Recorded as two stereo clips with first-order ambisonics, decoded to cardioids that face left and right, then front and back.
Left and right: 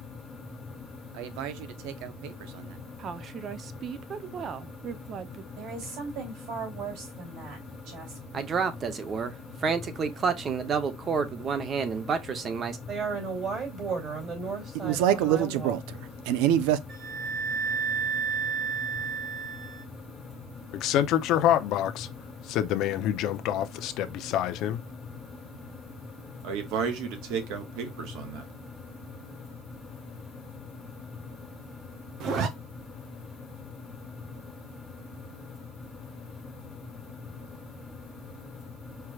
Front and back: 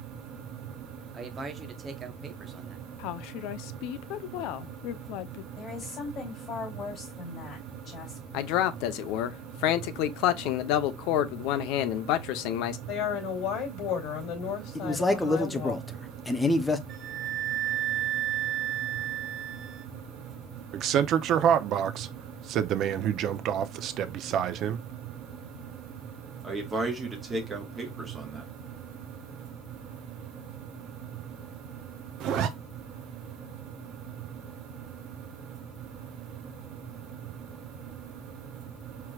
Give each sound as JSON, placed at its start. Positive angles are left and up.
{"t": 1.1, "sound": "a man speaking", "azimuth_deg": -110, "distance_m": 0.8}
{"t": 3.0, "sound": "a woman speaking", "azimuth_deg": -30, "distance_m": 0.5}
{"t": 5.6, "sound": "a woman speaking", "azimuth_deg": -65, "distance_m": 3.0}
{"t": 8.3, "sound": "a man speaking", "azimuth_deg": -25, "distance_m": 0.7}
{"t": 12.9, "sound": "a woman speaking", "azimuth_deg": -35, "distance_m": 3.0}
{"t": 14.8, "sound": "a man speaking", "azimuth_deg": -80, "distance_m": 0.6}
{"t": 16.9, "sound": "a flute", "azimuth_deg": -140, "distance_m": 0.6}
{"t": 20.7, "sound": "a man speaking", "azimuth_deg": 130, "distance_m": 0.6}
{"t": 26.4, "sound": "a man speaking", "azimuth_deg": -105, "distance_m": 1.5}
{"t": 32.2, "sound": "a zipper", "azimuth_deg": -140, "distance_m": 0.7}